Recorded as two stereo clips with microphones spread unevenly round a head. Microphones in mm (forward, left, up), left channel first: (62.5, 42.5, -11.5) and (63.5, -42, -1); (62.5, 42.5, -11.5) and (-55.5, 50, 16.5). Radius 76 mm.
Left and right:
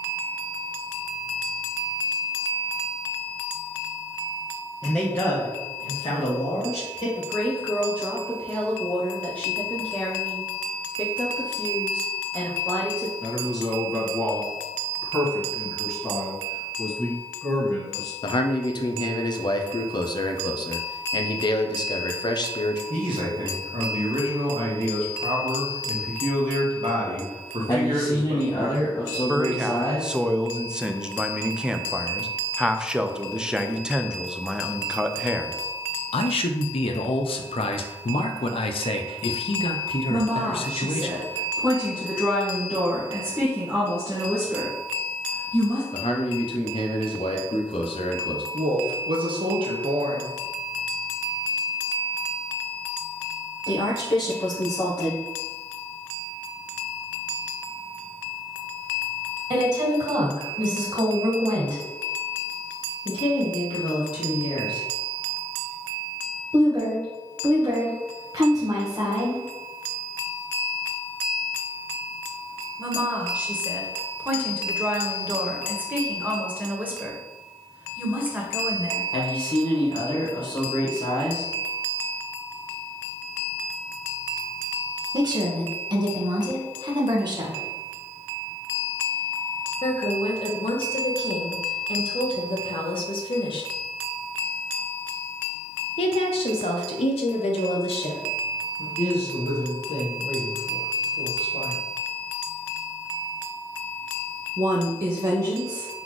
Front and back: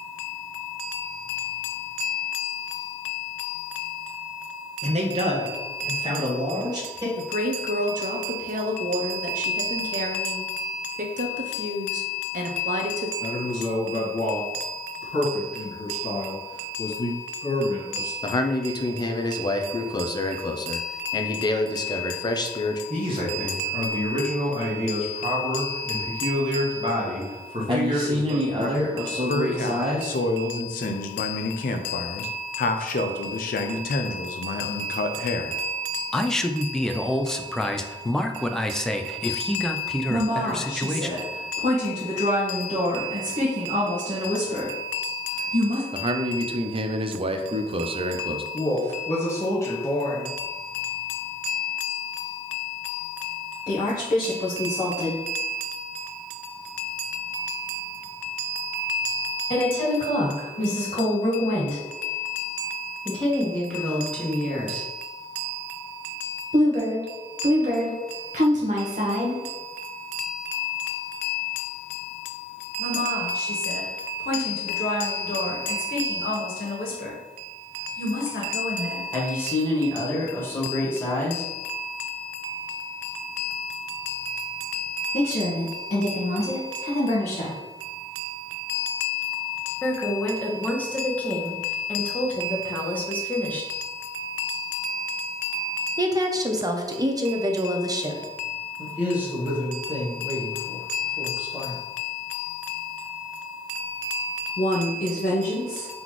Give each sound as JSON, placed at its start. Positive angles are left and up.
{"t": 4.8, "sound": "a man speaking", "azimuth_deg": -170, "distance_m": 0.8}
{"t": 7.2, "sound": "a woman speaking", "azimuth_deg": 175, "distance_m": 0.7}
{"t": 13.2, "sound": "a man speaking", "azimuth_deg": 10, "distance_m": 1.8}
{"t": 18.2, "sound": "a man speaking", "azimuth_deg": 55, "distance_m": 0.7}
{"t": 22.9, "sound": "a man speaking", "azimuth_deg": -130, "distance_m": 1.1}
{"t": 27.7, "sound": "a man speaking", "azimuth_deg": 145, "distance_m": 0.8}
{"t": 29.3, "sound": "a man speaking", "azimuth_deg": -15, "distance_m": 0.5}
{"t": 36.1, "sound": "a man speaking", "azimuth_deg": 85, "distance_m": 0.5}
{"t": 40.1, "sound": "a woman speaking", "azimuth_deg": -165, "distance_m": 1.2}
{"t": 45.9, "sound": "a man speaking", "azimuth_deg": 140, "distance_m": 0.5}
{"t": 48.5, "sound": "a woman speaking", "azimuth_deg": -80, "distance_m": 1.0}
{"t": 53.7, "sound": "a woman speaking", "azimuth_deg": 55, "distance_m": 0.9}
{"t": 59.5, "sound": "a woman speaking", "azimuth_deg": -60, "distance_m": 2.0}
{"t": 63.0, "sound": "a woman speaking", "azimuth_deg": 75, "distance_m": 1.3}
{"t": 66.5, "sound": "a woman speaking", "azimuth_deg": -155, "distance_m": 1.1}
{"t": 72.8, "sound": "a woman speaking", "azimuth_deg": -20, "distance_m": 1.5}
{"t": 79.1, "sound": "a man speaking", "azimuth_deg": 65, "distance_m": 1.7}
{"t": 85.1, "sound": "a woman speaking", "azimuth_deg": -60, "distance_m": 1.1}
{"t": 89.8, "sound": "a woman speaking", "azimuth_deg": 80, "distance_m": 1.1}
{"t": 96.0, "sound": "a woman speaking", "azimuth_deg": 115, "distance_m": 0.8}
{"t": 98.8, "sound": "a man speaking", "azimuth_deg": 100, "distance_m": 1.8}
{"t": 104.6, "sound": "a woman speaking", "azimuth_deg": -55, "distance_m": 0.7}